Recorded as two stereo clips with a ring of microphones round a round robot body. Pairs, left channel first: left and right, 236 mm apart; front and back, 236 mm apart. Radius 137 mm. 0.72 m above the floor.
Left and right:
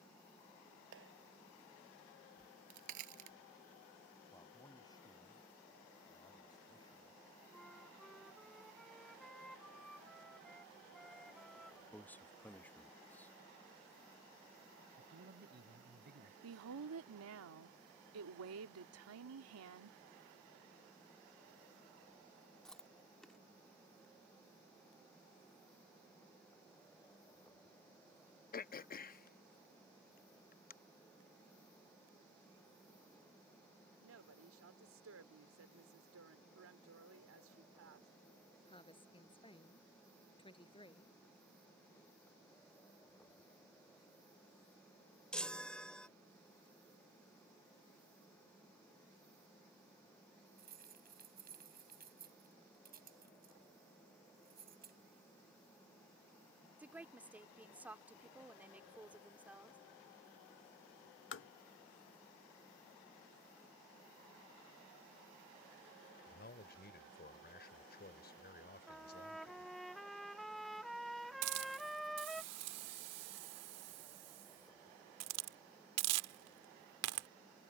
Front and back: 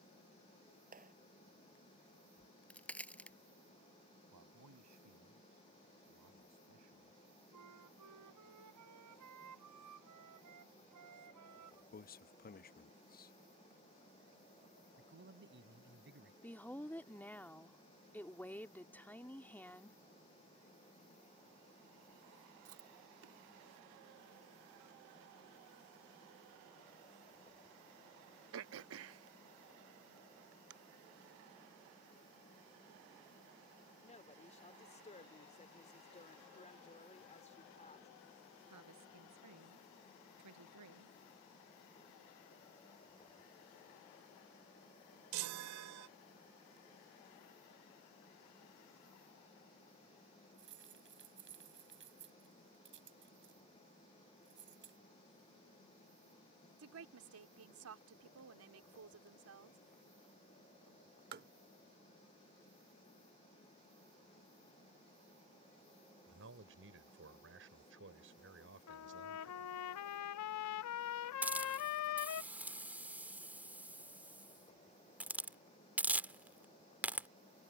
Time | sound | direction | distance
0.9 | a clap | 125° right | ?
2.4 | a crack | 85° right | ?
4.3 | a man speaking | 165° left | ?
7.5 | a flute | straight behind | ?
11.9 | a man speaking | 10° left | ?
15.0 | a man speaking | 140° right | ?
16.4 | a woman speaking | 85° right | ?
22.6 | chewing | 175° left | ?
28.5 | throat clearing | 145° left | ?
34.0 | a woman speaking | 60° right | ?
38.7 | a woman speaking | 160° left | ?
45.3 | a chime | 175° left | ?
50.6 | keys jangling | 140° right | ?
56.8 | a woman speaking | 175° right | ?
61.3 | tapping | 125° left | ?
66.3 | a man speaking | 135° left | ?
68.9 | a trumpet | straight ahead | ?
71.4 | a hiss | 95° right | ?